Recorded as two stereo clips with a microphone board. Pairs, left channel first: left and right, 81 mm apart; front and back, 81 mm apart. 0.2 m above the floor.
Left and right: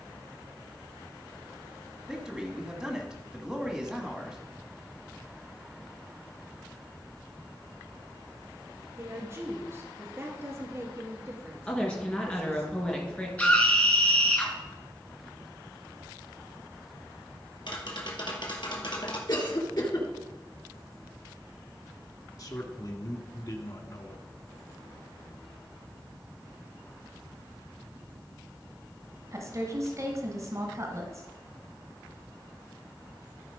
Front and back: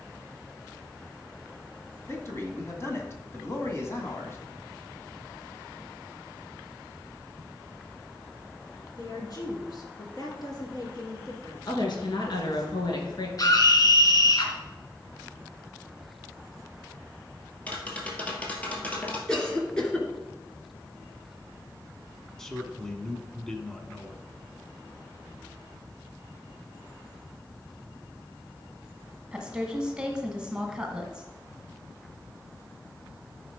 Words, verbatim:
Victory, we have done it. The glory is ours. They are Jews, but that doesn't make any difference. Others cannot utter a poetic phrase. Certainly Newton did not know it. Cut sturgeon steaks into small cutlets.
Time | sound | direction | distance
2.1 | a man speaking | 15° right | 1.8 m
9.0 | a woman speaking | 30° right | 3 m
11.7 | a woman speaking | 15° left | 2.5 m
13.4 | a scream | 20° left | 2 m
17.7 | tapping | 70° left | 2 m
19.3 | a cough | 75° left | 2.5 m
22.4 | a man speaking | 80° left | 1.4 m
29.3 | a woman speaking | 105° right | 1.4 m